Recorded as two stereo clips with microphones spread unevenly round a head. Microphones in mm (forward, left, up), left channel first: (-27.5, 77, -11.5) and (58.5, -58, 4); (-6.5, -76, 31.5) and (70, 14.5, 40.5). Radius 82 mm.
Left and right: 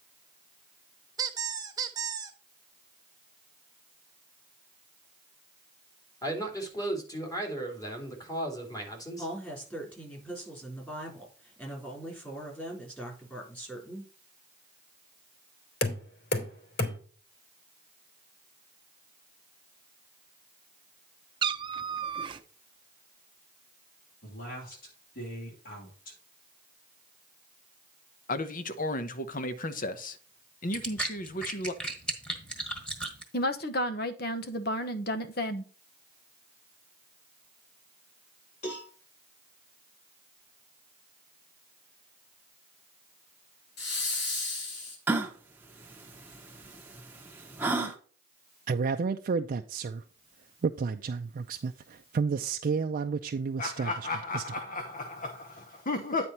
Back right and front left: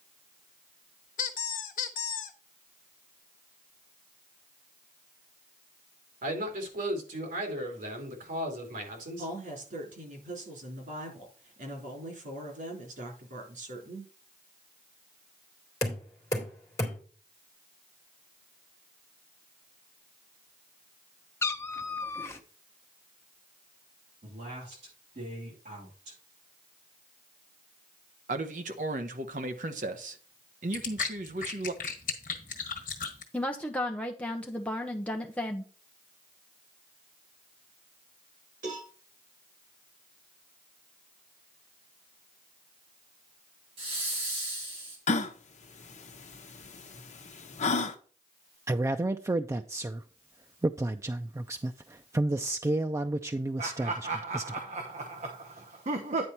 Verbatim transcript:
I had not disclosed to either of them the cause of my absence. Paul has thirteen epistles in the Bible, and of only four of them is Doctor Barton certain. Last day out. Out of each orange will come a princess, and you can choose which you like. He must have gone right down to the barn and done it then. I rather inferred that, sir, replied John Rokesmith, from the scale on which your new establishment is to be.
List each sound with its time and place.
1.2 s a squeak: 125° right, 1.1 m
6.2 s a man speaking: 55° left, 3 m
9.2 s a woman speaking: 45° left, 4 m
15.8 s knocking: 160° left, 3 m
21.4 s a cat meowing: 70° right, 0.8 m
24.2 s a man speaking: 90° left, 4 m
28.3 s a man speaking: 85° left, 0.9 m
30.7 s chewing: 150° right, 1.5 m
33.3 s a woman speaking: 150° left, 1.1 m
38.6 s a cowbell: 70° left, 6.5 m
43.8 s a hiss: 105° left, 2.5 m
45.1 s a gasp: 140° right, 1.0 m
48.7 s a man speaking: 20° right, 0.5 m
53.6 s laughter: 85° left, 1.0 m